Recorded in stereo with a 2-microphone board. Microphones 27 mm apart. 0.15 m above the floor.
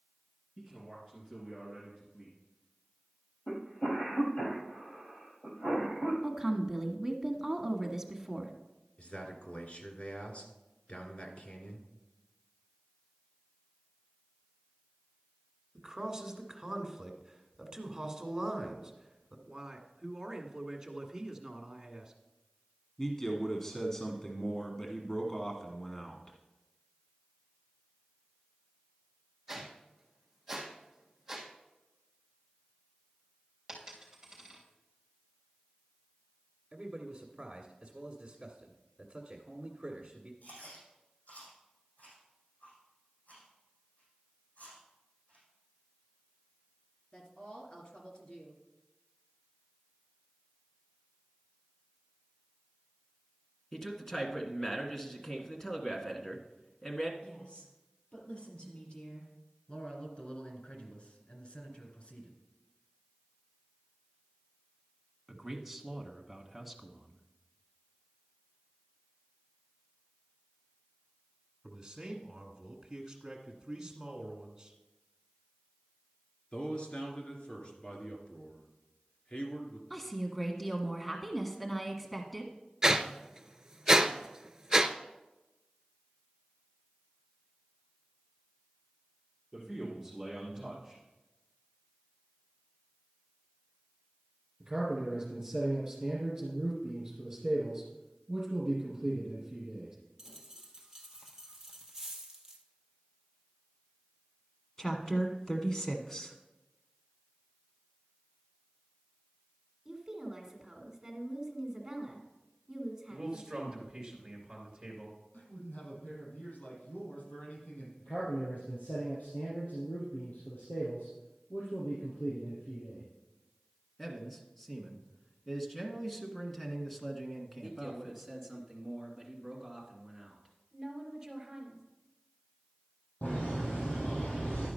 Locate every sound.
0.6 s a man speaking: 10° left (ahead or behind), 2.5 m
3.5 s a cough: 70° left (ahead or behind), 4 m
6.2 s a woman speaking: 20° right (ahead or behind), 1.0 m
9.0 s a man speaking: 50° left (ahead or behind), 1.7 m
15.8 s a man speaking: 25° right (ahead or behind), 1.3 m
19.5 s a man speaking: 30° right (ahead or behind), 1.2 m
23.0 s a man speaking: 15° left (ahead or behind), 1.0 m
29.5 s a whoosh: 10° right (ahead or behind), 1.8 m
33.7 s a dropped coin: 20° right (ahead or behind), 3.5 m
36.7 s a man speaking: 35° right (ahead or behind), 1.3 m
40.4 s chewing: 70° left (ahead or behind), 5 m
47.1 s a woman speaking: 40° left (ahead or behind), 2 m
53.7 s a man speaking: 15° left (ahead or behind), 1.4 m
57.2 s a woman speaking: 40° left (ahead or behind), 4 m
59.7 s a man speaking: 45° left (ahead or behind), 2 m
65.3 s a man speaking: 10° right (ahead or behind), 1.0 m
71.6 s a man speaking: 20° right (ahead or behind), 1.3 m
76.5 s a man speaking: 45° left (ahead or behind), 2 m
79.9 s a woman speaking: centre (ahead or behind), 1.0 m
82.8 s a whoosh: 25° right (ahead or behind), 0.6 m
89.5 s a man speaking: 10° right (ahead or behind), 3 m
94.6 s a man speaking: 25° right (ahead or behind), 3.5 m
100.2 s a dropped coin: 15° right (ahead or behind), 1.5 m
104.8 s a woman speaking: 20° left (ahead or behind), 1.1 m
109.8 s a woman speaking: 25° right (ahead or behind), 1.8 m
113.1 s a man speaking: 25° right (ahead or behind), 2 m
115.3 s a man speaking: 70° left (ahead or behind), 5 m
118.0 s a man speaking: 70° left (ahead or behind), 4 m
124.0 s a man speaking: 5° left (ahead or behind), 1.5 m
127.6 s a man speaking: 5° right (ahead or behind), 2.5 m
130.7 s a woman speaking: 20° right (ahead or behind), 2.5 m
133.2 s laughter: 75° left (ahead or behind), 5 m